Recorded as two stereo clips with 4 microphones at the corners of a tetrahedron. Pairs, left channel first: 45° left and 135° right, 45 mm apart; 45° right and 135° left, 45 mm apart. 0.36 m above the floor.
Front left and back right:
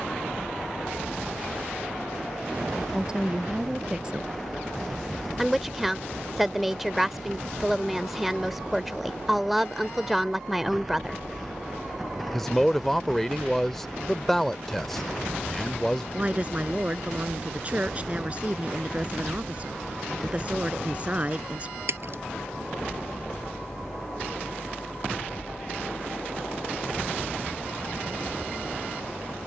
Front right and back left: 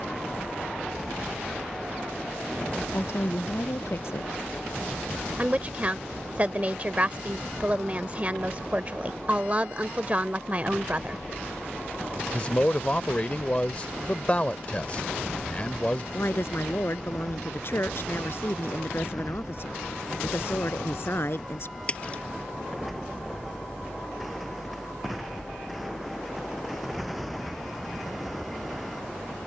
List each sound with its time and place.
2.9 s a woman speaking: 65° right
5.4 s a woman speaking: 145° left
12.3 s a man speaking: 30° right
16.1 s a woman speaking: 75° right
21.9 s a splash: 110° right